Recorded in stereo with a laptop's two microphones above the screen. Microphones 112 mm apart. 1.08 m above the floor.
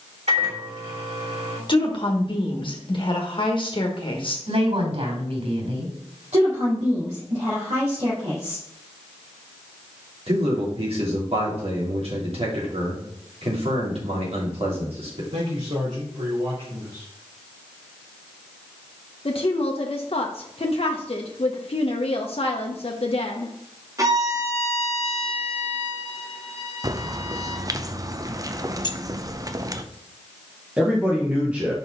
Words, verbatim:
Stood upon beams and had a high staircase. Lay one down immediately. Stood upon beams and had a high staircase. Two little pieces of byplay in which I detected her confirmed my unpleasant suspicion. Thank you, Sergeant, for your watchfulness. The tumult of his thoughts contrasted with the funereal silence of the den. Everybody knew Jeff.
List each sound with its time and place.
0.3 s a microwave: 85° right, 3.5 m
1.7 s a woman speaking: 50° left (ahead or behind), 1.3 m
4.5 s a woman speaking: 60° right (ahead or behind), 4 m
6.3 s a woman speaking: 70° right (ahead or behind), 2.5 m
10.3 s a man speaking: 65° right (ahead or behind), 2.5 m
15.3 s a man speaking: 60° right (ahead or behind), 3 m
19.2 s a woman speaking: 60° left (ahead or behind), 0.8 m
24.0 s a violin: 30° right (ahead or behind), 1.2 m
26.8 s a bird: 30° right (ahead or behind), 0.6 m
28.8 s keys jangling: 40° left (ahead or behind), 0.7 m
30.8 s a man speaking: 10° right (ahead or behind), 1.0 m